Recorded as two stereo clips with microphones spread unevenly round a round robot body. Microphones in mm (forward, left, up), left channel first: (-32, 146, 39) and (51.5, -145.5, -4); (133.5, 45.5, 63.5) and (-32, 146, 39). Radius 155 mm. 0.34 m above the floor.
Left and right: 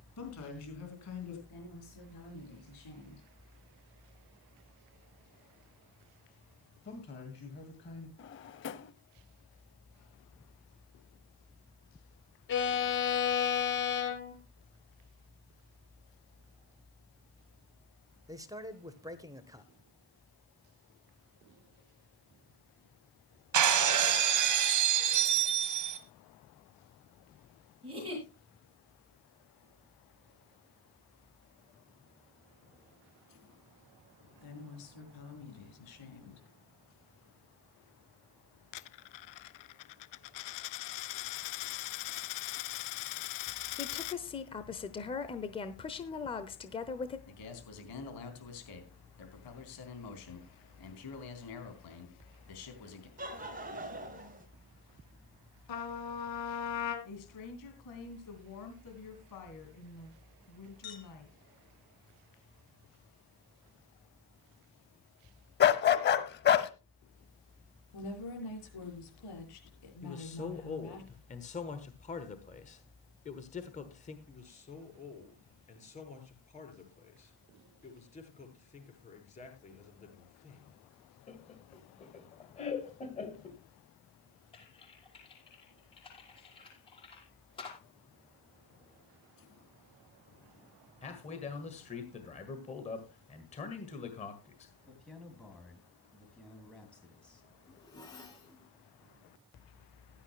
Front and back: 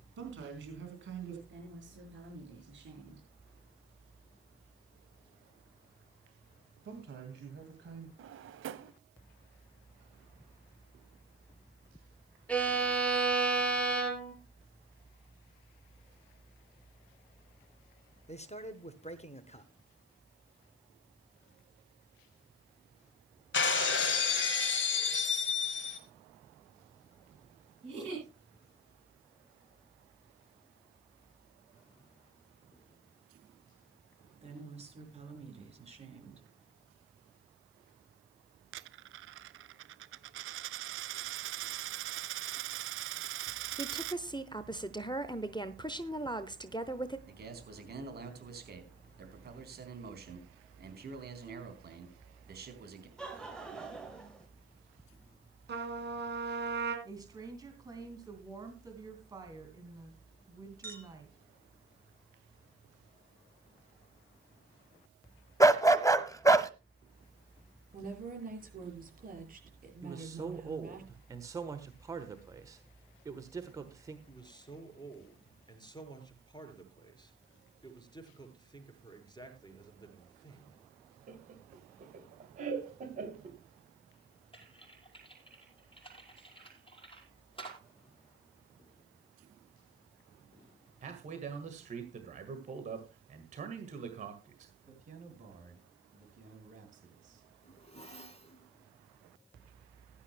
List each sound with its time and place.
0.2 s a man speaking: 145° left, 4 m
1.5 s a woman speaking: 130° left, 6.5 m
6.8 s a man speaking: 165° left, 2.5 m
8.2 s a drawer: 160° left, 0.6 m
12.5 s a violin: 50° left, 2.5 m
18.3 s a man speaking: 30° right, 1.1 m
23.5 s breaking glass: 65° right, 1.5 m
27.8 s a giggle: 145° right, 9.5 m
34.4 s a woman speaking: 95° left, 6 m
38.7 s a dropped coin: 130° left, 0.6 m
43.8 s a woman speaking: 35° left, 0.9 m
47.3 s a man speaking: 120° left, 4 m
53.2 s laughter: 125° right, 1.6 m
55.7 s a trumpet: 125° left, 3.5 m
57.0 s a woman speaking: 80° left, 3 m
60.8 s a clink: 50° left, 4 m
65.6 s a dog barking: 45° left, 1.0 m
67.9 s a woman speaking: 105° left, 6.5 m
70.0 s a man speaking: 160° left, 1.3 m
74.3 s a man speaking: 35° left, 5 m
81.3 s laughter: 175° left, 1.8 m
84.5 s typing on a keyboard: 30° left, 5 m
91.0 s a man speaking: 175° left, 1.8 m
94.8 s a man speaking: 165° right, 3 m
97.6 s a zipper: 25° left, 3 m